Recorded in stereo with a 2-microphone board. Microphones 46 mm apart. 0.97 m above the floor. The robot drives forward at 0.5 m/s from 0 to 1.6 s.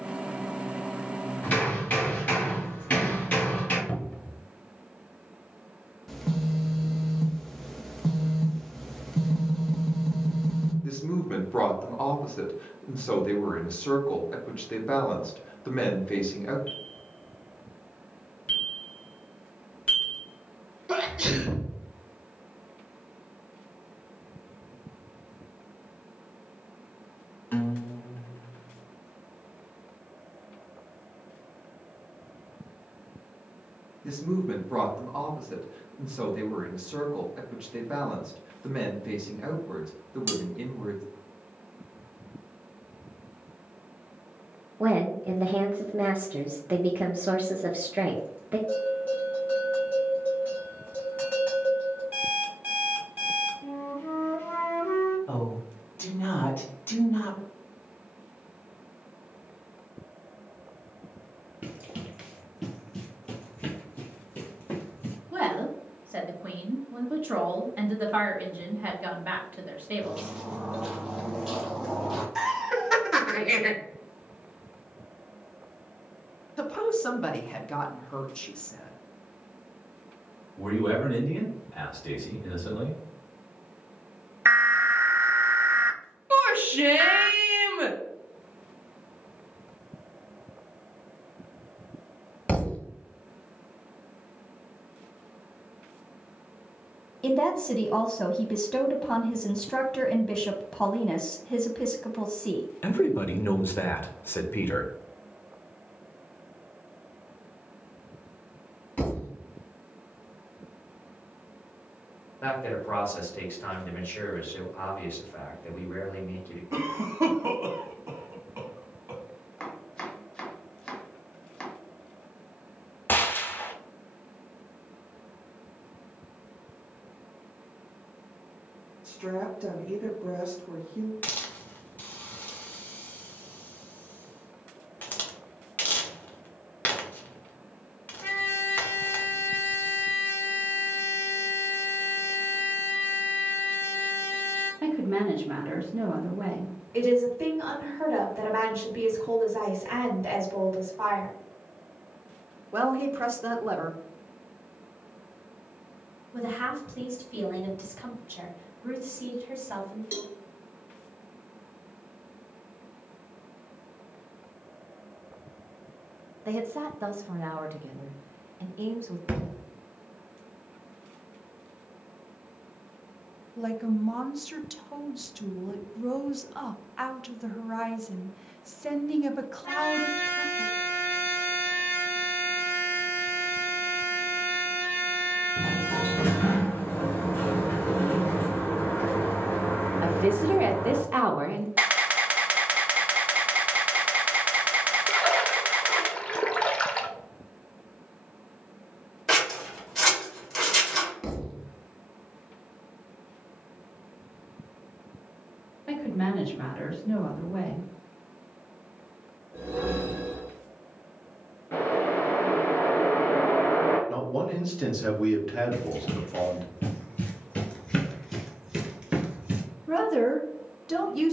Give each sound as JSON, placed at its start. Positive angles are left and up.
{"t": 1.4, "sound": "hammering", "side_deg": 40, "distance_m": 1.6}
{"t": 3.9, "sound": "a cupboard door", "side_deg": 35, "distance_m": 0.6}
{"t": 6.1, "sound": "a phone buzzing", "side_deg": 5, "distance_m": 0.6}
{"t": 10.8, "sound": "a woman speaking", "side_deg": 25, "distance_m": 1.0}
{"t": 16.7, "sound": "a bell", "side_deg": 30, "distance_m": 2.0}
{"t": 20.9, "sound": "a sneeze", "side_deg": -20, "distance_m": 0.7}
{"t": 27.5, "sound": "a guitar", "side_deg": 45, "distance_m": 0.5}
{"t": 34.0, "sound": "a woman speaking", "side_deg": -15, "distance_m": 0.9}
{"t": 40.3, "sound": "cutlery clinking", "side_deg": -60, "distance_m": 1.0}
{"t": 44.8, "sound": "a woman speaking", "side_deg": -40, "distance_m": 0.6}
{"t": 48.7, "sound": "a bell", "side_deg": 40, "distance_m": 1.9}
{"t": 52.1, "sound": "an alarm clock", "side_deg": -45, "distance_m": 1.5}
{"t": 53.6, "sound": "a flute", "side_deg": 60, "distance_m": 1.0}
{"t": 55.3, "sound": "a woman speaking", "side_deg": 50, "distance_m": 1.6}
{"t": 61.6, "sound": "running footsteps", "side_deg": -40, "distance_m": 1.2}
{"t": 65.3, "sound": "a woman speaking", "side_deg": -40, "distance_m": 1.1}
{"t": 70.0, "sound": "footsteps", "side_deg": -20, "distance_m": 1.0}
{"t": 72.3, "sound": "laughter", "side_deg": -10, "distance_m": 1.0}
{"t": 76.6, "sound": "a woman speaking", "side_deg": 20, "distance_m": 0.7}
{"t": 80.6, "sound": "a man speaking", "side_deg": 25, "distance_m": 1.5}
{"t": 84.5, "sound": "an alarm", "side_deg": -65, "distance_m": 0.5}
{"t": 86.3, "sound": "a shout", "side_deg": -40, "distance_m": 0.8}
{"t": 92.5, "sound": "a thud", "side_deg": 30, "distance_m": 0.8}
{"t": 97.2, "sound": "a woman speaking", "side_deg": 5, "distance_m": 0.5}
{"t": 102.8, "sound": "a man speaking", "side_deg": 55, "distance_m": 0.6}
{"t": 109.0, "sound": "a thud", "side_deg": 40, "distance_m": 1.7}
{"t": 112.4, "sound": "a man speaking", "side_deg": 45, "distance_m": 1.8}
{"t": 116.7, "sound": "a cough", "side_deg": -80, "distance_m": 1.3}
{"t": 119.6, "sound": "chopping", "side_deg": 20, "distance_m": 0.9}
{"t": 123.1, "sound": "a gunshot", "side_deg": 50, "distance_m": 0.5}
{"t": 129.0, "sound": "a woman speaking", "side_deg": -20, "distance_m": 1.1}
{"t": 131.2, "sound": "a hiss", "side_deg": 40, "distance_m": 0.9}
{"t": 138.2, "sound": "a trumpet", "side_deg": 60, "distance_m": 1.0}
{"t": 144.8, "sound": "a woman speaking", "side_deg": -55, "distance_m": 0.7}
{"t": 146.9, "sound": "a woman speaking", "side_deg": -60, "distance_m": 1.7}
{"t": 152.7, "sound": "a woman speaking", "side_deg": -55, "distance_m": 0.7}
{"t": 156.3, "sound": "a woman speaking", "side_deg": -50, "distance_m": 1.7}
{"t": 160.1, "sound": "a cowbell", "side_deg": -65, "distance_m": 0.6}
{"t": 166.4, "sound": "a woman speaking", "side_deg": -55, "distance_m": 0.7}
{"t": 169.3, "sound": "a thud", "side_deg": -40, "distance_m": 1.2}
{"t": 173.6, "sound": "a woman speaking", "side_deg": -5, "distance_m": 0.5}
{"t": 179.6, "sound": "a trumpet", "side_deg": 45, "distance_m": 1.7}
{"t": 185.6, "sound": "a sliding door", "side_deg": 50, "distance_m": 1.3}
{"t": 190.0, "sound": "a woman speaking", "side_deg": -50, "distance_m": 0.7}
{"t": 191.8, "sound": "a camera shutter", "side_deg": -35, "distance_m": 0.5}
{"t": 195.1, "sound": "a splash", "side_deg": 25, "distance_m": 0.5}
{"t": 199.3, "sound": "scissors", "side_deg": 10, "distance_m": 1.7}
{"t": 201.2, "sound": "a thud", "side_deg": -5, "distance_m": 1.0}
{"t": 205.9, "sound": "a woman speaking", "side_deg": 10, "distance_m": 1.7}
{"t": 209.5, "sound": "a whoosh", "side_deg": -50, "distance_m": 1.0}
{"t": 211.7, "sound": "a whoosh", "side_deg": 60, "distance_m": 1.7}
{"t": 214.1, "sound": "a man speaking", "side_deg": -10, "distance_m": 1.2}
{"t": 215.7, "sound": "running footsteps", "side_deg": 50, "distance_m": 1.9}
{"t": 219.9, "sound": "a woman speaking", "side_deg": -5, "distance_m": 1.1}